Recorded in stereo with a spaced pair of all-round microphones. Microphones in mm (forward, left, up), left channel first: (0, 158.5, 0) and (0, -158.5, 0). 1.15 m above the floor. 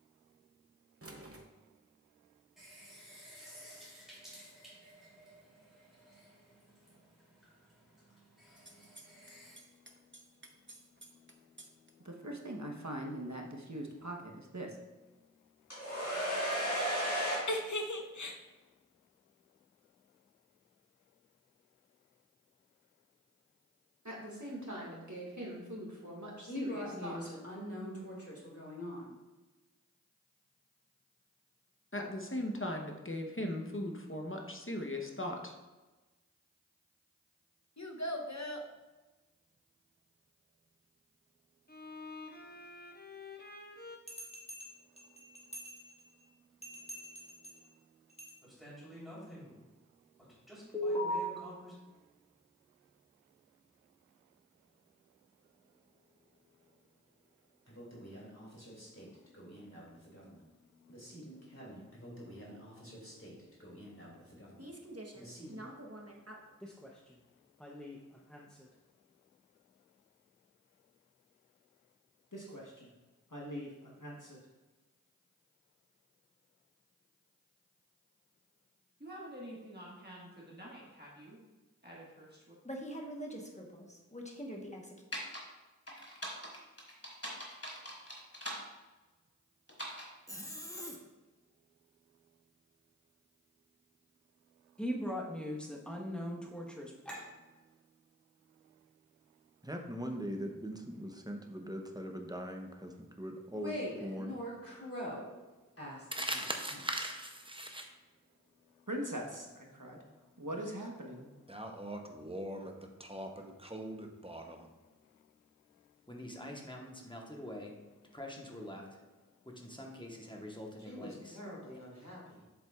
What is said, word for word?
The first thing I find in that disused pocket is this. At the same time, it gave him food for much serious thoughts. Unknown tortures were going on. At the same time, it gave him food for much serious thought. You go, girl. Substantially nothing, but just by way of conversation. I vote that we have an officer of state to go in and out with the government. The seat in cabinet. I vote that we have an officer of state to go in and out with the government. These conditions the knock a woman out. This question I leave unanswered. This question I leave unanswered. You haven't anything on hand for the night, have you? Added Hurst. But he had religious scruples, which hindered the execution. He brought news that unknown tortures. It happened one day that Vincent was sent to the bedside of a dying peasant who had always Wait, borne. Nor Crow asked. Princess, I cried, what is happening? Thou art warm at the top and cold at bottom. When these ice mountains melted away, depressions were left, which in some cases had resulted in lakes. She was terribly unhappy.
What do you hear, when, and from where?
1.0 s keys jangling: 45° right (ahead or behind), 0.8 m
2.6 s a running tap: centre (ahead or behind), 2.5 m
8.6 s scissors: 40° right (ahead or behind), 0.7 m
12.0 s a man speaking: 65° right (ahead or behind), 1.0 m
15.7 s a hair dryer: 55° left (ahead or behind), 3.5 m
17.5 s a giggle: 70° left (ahead or behind), 0.6 m
24.1 s a woman speaking: 65° right (ahead or behind), 1.6 m
26.5 s a woman speaking: 50° left (ahead or behind), 1.9 m
31.9 s a woman speaking: 40° left (ahead or behind), 0.9 m
37.8 s a child speaking: 60° left (ahead or behind), 0.9 m
41.7 s a violin: 30° left (ahead or behind), 0.6 m
44.1 s a bell: 20° left (ahead or behind), 1.3 m
48.4 s a man speaking: centre (ahead or behind), 3.5 m
50.7 s an alarm: 20° left (ahead or behind), 3.5 m
57.7 s a man speaking: 55° left (ahead or behind), 2.5 m
61.9 s a man speaking: 45° left (ahead or behind), 2.5 m
64.6 s a woman speaking: 50° right (ahead or behind), 1.1 m
66.6 s a man speaking: 5° left (ahead or behind), 0.6 m
72.3 s a man speaking: 80° left, 1.1 m
79.0 s a woman speaking: 30° right (ahead or behind), 1.5 m
82.7 s a woman speaking: 20° left (ahead or behind), 1.1 m
85.1 s typing on a keyboard: 50° left (ahead or behind), 1.5 m
90.3 s a zipper: 10° left (ahead or behind), 0.8 m
94.8 s a woman speaking: 5° left (ahead or behind), 1.1 m
97.0 s a clink: 5° left (ahead or behind), 2.0 m
99.6 s a man speaking: 10° right (ahead or behind), 0.7 m
103.5 s a woman speaking: 45° left (ahead or behind), 3 m
106.1 s crumpling: 15° right (ahead or behind), 0.6 m
108.9 s a man speaking: 80° right, 1.1 m
111.5 s a man speaking: 20° right (ahead or behind), 0.7 m
116.1 s a man speaking: 15° left (ahead or behind), 1.0 m
120.8 s a man speaking: 65° left (ahead or behind), 1.9 m